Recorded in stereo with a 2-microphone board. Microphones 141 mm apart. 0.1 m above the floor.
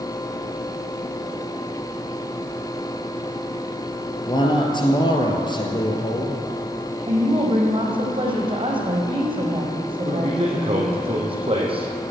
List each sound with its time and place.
4.3 s a man speaking: 30° left (ahead or behind), 2.5 m
7.1 s a woman speaking: 35° right (ahead or behind), 4 m
10.1 s a man speaking: 40° right (ahead or behind), 4 m